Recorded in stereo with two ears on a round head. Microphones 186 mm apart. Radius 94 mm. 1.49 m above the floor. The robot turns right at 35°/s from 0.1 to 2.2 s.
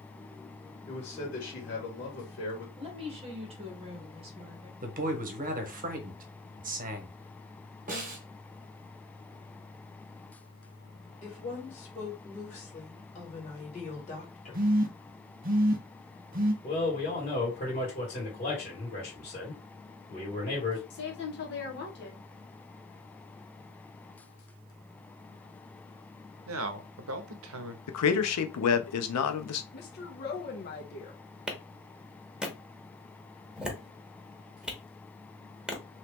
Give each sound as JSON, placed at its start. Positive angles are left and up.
{"t": 0.9, "sound": "a man speaking", "azimuth_deg": 20, "distance_m": 1.5}
{"t": 2.8, "sound": "a woman speaking", "side_deg": -25, "distance_m": 1.2}
{"t": 4.8, "sound": "a man speaking", "side_deg": -40, "distance_m": 0.9}
{"t": 7.9, "sound": "a snare drum", "side_deg": -40, "distance_m": 0.9}
{"t": 11.2, "sound": "a woman speaking", "side_deg": 35, "distance_m": 2.0}
{"t": 14.5, "sound": "a phone buzzing", "side_deg": -40, "distance_m": 0.6}
{"t": 16.6, "sound": "a man speaking", "side_deg": 35, "distance_m": 1.9}
{"t": 20.9, "sound": "a woman speaking", "side_deg": 50, "distance_m": 1.3}
{"t": 26.5, "sound": "a man speaking", "side_deg": -75, "distance_m": 0.7}
{"t": 27.9, "sound": "a man speaking", "side_deg": 80, "distance_m": 0.6}
{"t": 29.7, "sound": "a woman speaking", "side_deg": 50, "distance_m": 1.0}
{"t": 31.5, "sound": "a clap", "side_deg": -5, "distance_m": 0.8}